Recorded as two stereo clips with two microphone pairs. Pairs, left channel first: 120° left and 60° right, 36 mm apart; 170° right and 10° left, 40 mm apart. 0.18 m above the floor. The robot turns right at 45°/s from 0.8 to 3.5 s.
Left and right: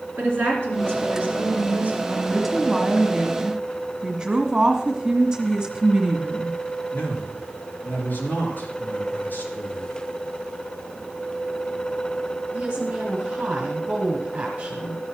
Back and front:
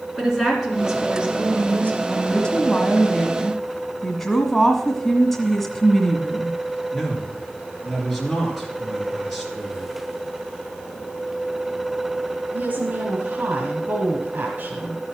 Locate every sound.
0.2 s a woman speaking: 75° right, 2.5 m; by 2.0 s 20° right, 2.5 m
2.1 s a woman speaking: 160° right, 1.6 m; by 6.6 s 95° right, 1.6 m
6.9 s a man speaking: 100° left, 3.5 m
12.5 s a woman speaking: straight ahead, 1.9 m